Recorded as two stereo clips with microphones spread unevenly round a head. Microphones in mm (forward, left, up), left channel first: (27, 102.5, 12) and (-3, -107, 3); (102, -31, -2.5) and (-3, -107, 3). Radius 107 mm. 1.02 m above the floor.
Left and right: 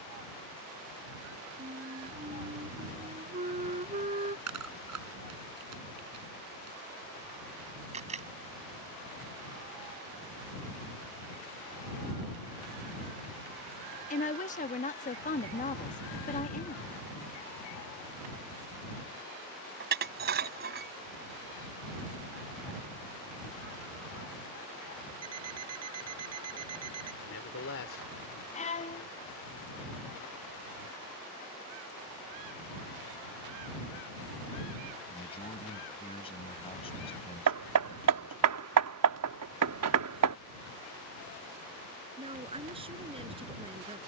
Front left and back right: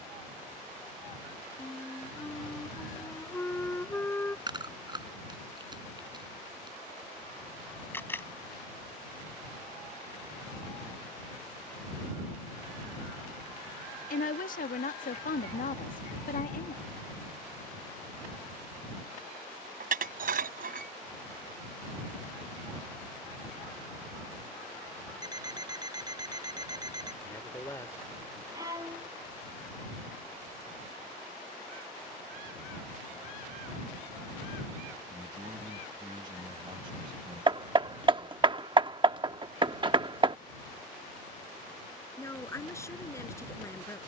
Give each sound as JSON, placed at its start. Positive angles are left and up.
{"t": 1.6, "sound": "a flute", "azimuth_deg": -40}
{"t": 4.5, "sound": "chewing", "azimuth_deg": -90}
{"t": 7.9, "sound": "a camera shutter", "azimuth_deg": -40}
{"t": 14.1, "sound": "a woman speaking", "azimuth_deg": 25}
{"t": 19.8, "sound": "dishes clattering", "azimuth_deg": -145}
{"t": 25.2, "sound": "an alarm clock", "azimuth_deg": -85}
{"t": 27.2, "sound": "a man speaking", "azimuth_deg": 115}
{"t": 28.5, "sound": "a violin", "azimuth_deg": 140}
{"t": 35.1, "sound": "a man speaking", "azimuth_deg": 145}
{"t": 37.5, "sound": "hammering", "azimuth_deg": -95}
{"t": 42.2, "sound": "a woman speaking", "azimuth_deg": -35}